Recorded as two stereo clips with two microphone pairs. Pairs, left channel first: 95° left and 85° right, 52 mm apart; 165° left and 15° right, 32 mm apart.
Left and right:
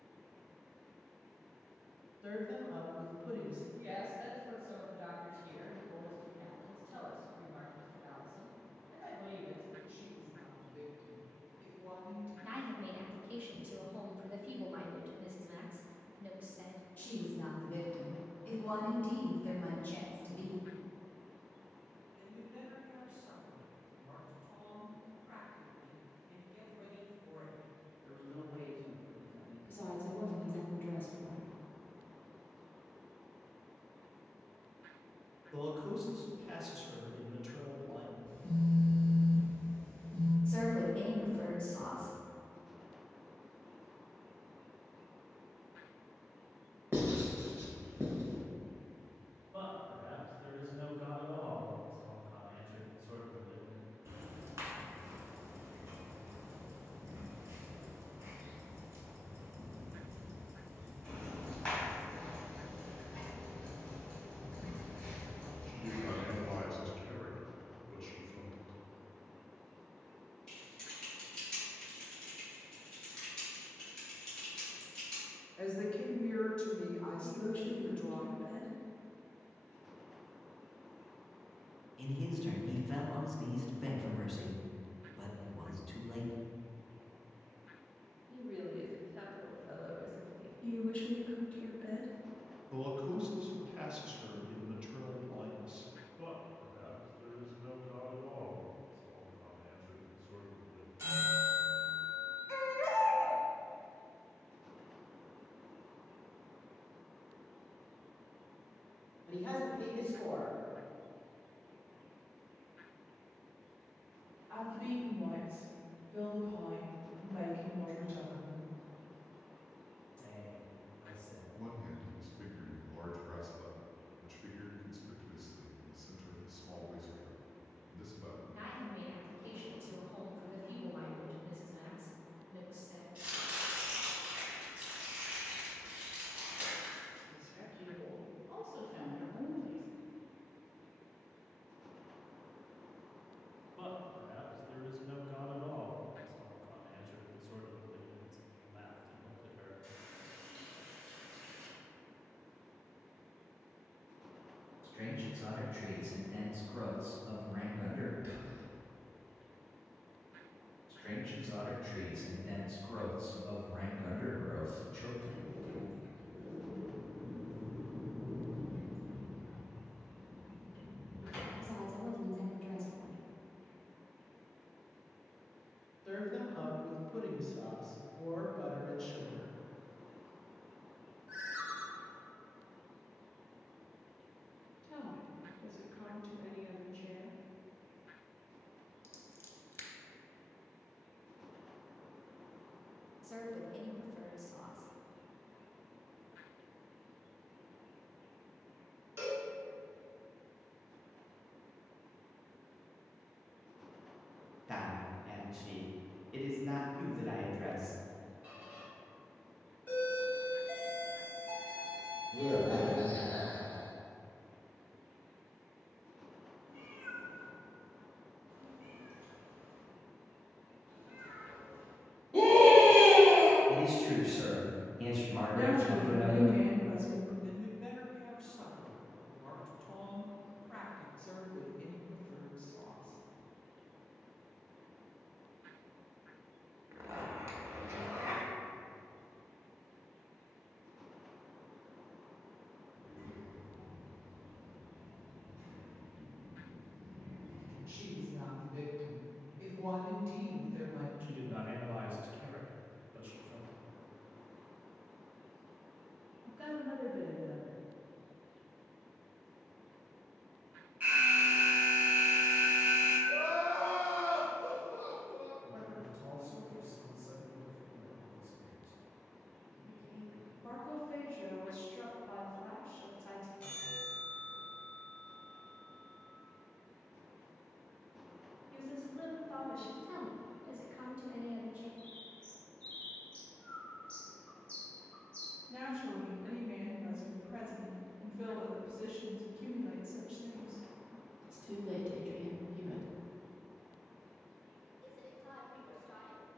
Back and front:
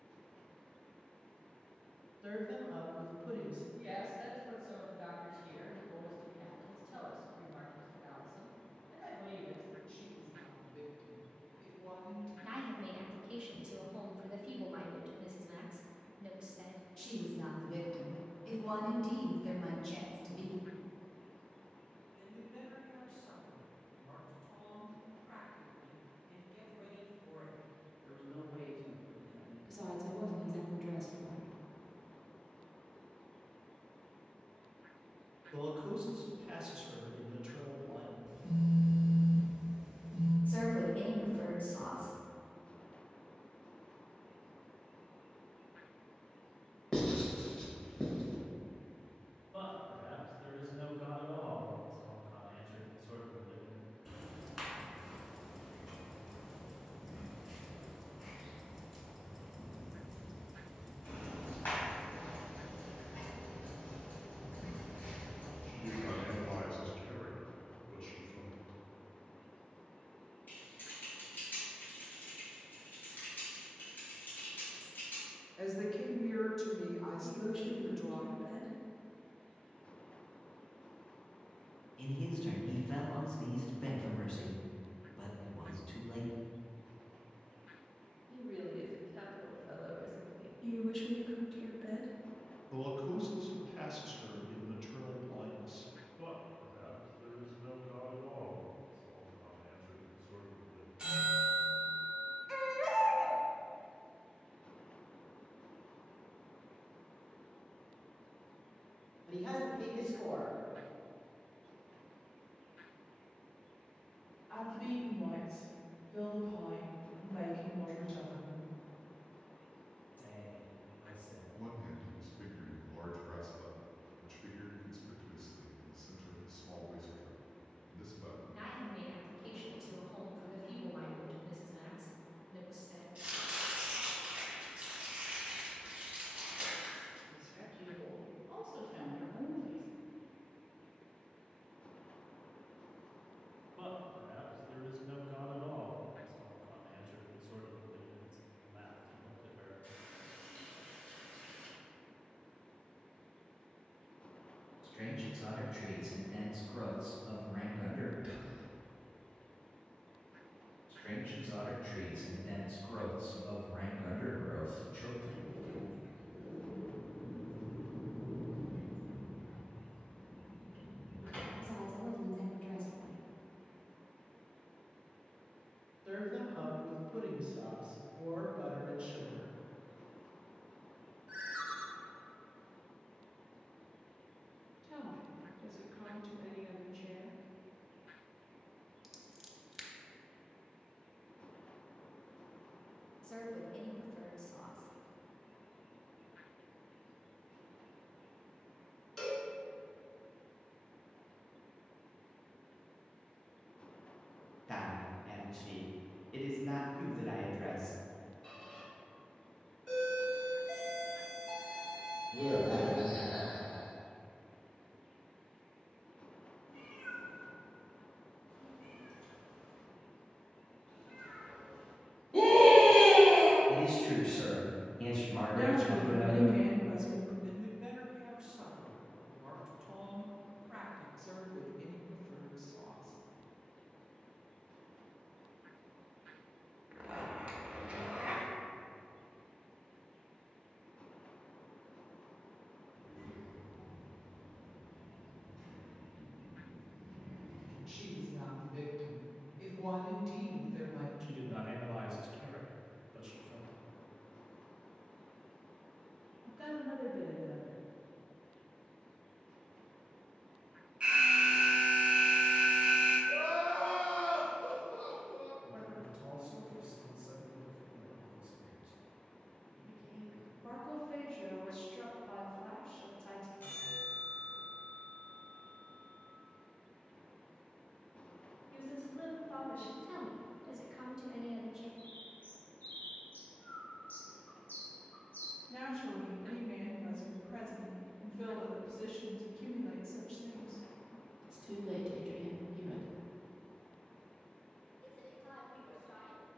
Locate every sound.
2.2 s a woman speaking: 40° right, 1.0 m
3.7 s a woman speaking: 95° right, 1.7 m
9.9 s a woman speaking: 140° right, 1.8 m
12.4 s a woman speaking: 60° right, 0.8 m
17.0 s a woman speaking: 115° left, 1.3 m
22.1 s a man speaking: 145° right, 1.8 m
28.0 s a man speaking: 155° left, 1.2 m
29.6 s a woman speaking: 80° left, 1.0 m
35.5 s a man speaking: 5° right, 0.8 m
38.3 s a phone buzzing: 45° left, 1.1 m
40.5 s a woman speaking: 165° left, 1.5 m
46.9 s writing: 130° right, 0.9 m
49.5 s a man speaking: 110° right, 1.8 m
54.0 s ticking: 105° right, 1.0 m
61.0 s ticking: 170° left, 1.8 m
65.7 s a man speaking: 165° left, 0.8 m
70.5 s typing on a keyboard: 175° left, 1.9 m
75.6 s a woman speaking: 90° left, 0.6 m
77.2 s a woman speaking: 65° left, 1.3 m
82.0 s a man speaking: 175° right, 0.7 m
88.3 s a woman speaking: 35° right, 0.8 m
90.6 s a woman speaking: 105° left, 0.7 m
92.7 s a man speaking: 95° right, 0.6 m
96.2 s a man speaking: 35° right, 1.1 m
101.0 s a bell: 70° right, 1.0 m
102.5 s a baby crying: 65° left, 0.5 m
109.3 s a man speaking: 115° left, 1.0 m
114.5 s a woman speaking: 115° right, 1.8 m
120.2 s a man speaking: 165° left, 1.9 m
121.6 s a man speaking: 175° right, 0.6 m
128.5 s a woman speaking: 105° right, 1.5 m
133.2 s chopping: 35° right, 1.2 m
137.3 s a woman speaking: 40° right, 1.1 m
143.8 s a man speaking: 5° right, 0.6 m
149.8 s a running tap: 170° left, 1.2 m
154.8 s a man speaking: 100° right, 1.7 m
158.2 s whispering: 70° right, 1.3 m
160.9 s a man speaking: 170° left, 1.9 m
165.2 s a sliding door: 170° right, 1.8 m
171.6 s a woman speaking: 170° left, 1.2 m
176.1 s a woman speaking: 20° left, 0.8 m
181.3 s a ringtone: 30° right, 0.7 m
184.8 s a woman speaking: 80° left, 0.6 m
189.0 s scissors: 70° left, 0.5 m
193.2 s a woman speaking: 175° right, 0.6 m
199.2 s a cowbell: 120° right, 1.2 m
204.7 s a man speaking: 155° right, 0.6 m
208.4 s a squeak: 140° right, 0.9 m
209.9 s a doorbell: 125° left, 1.7 m
216.7 s a cat meowing: 140° right, 1.4 m
222.3 s a scream: 170° left, 1.4 m
223.7 s a man speaking: straight behind, 0.6 m
225.5 s a woman speaking: 80° right, 0.9 m
227.4 s a man speaking: 35° left, 0.7 m
231.2 s a woman speaking: 105° left, 0.7 m
236.9 s a zipper: 60° right, 0.7 m
242.9 s a child speaking: 120° right, 1.7 m
247.9 s a woman speaking: 115° right, 1.5 m
251.2 s a man speaking: 85° right, 0.7 m
256.4 s a woman speaking: 55° right, 1.1 m
261.0 s an alarm: 50° right, 0.7 m
263.3 s crying: 130° left, 0.8 m
265.6 s a man speaking: 70° right, 1.3 m
270.6 s a woman speaking: 130° left, 0.6 m
273.6 s a bell: 160° left, 0.6 m
278.7 s a woman speaking: 170° left, 1.6 m
280.0 s a woman speaking: 70° right, 1.1 m
282.0 s a bird: 160° left, 0.5 m
285.7 s a woman speaking: 140° right, 1.6 m
291.4 s a woman speaking: 60° right, 0.6 m
295.0 s a woman speaking: straight behind, 1.5 m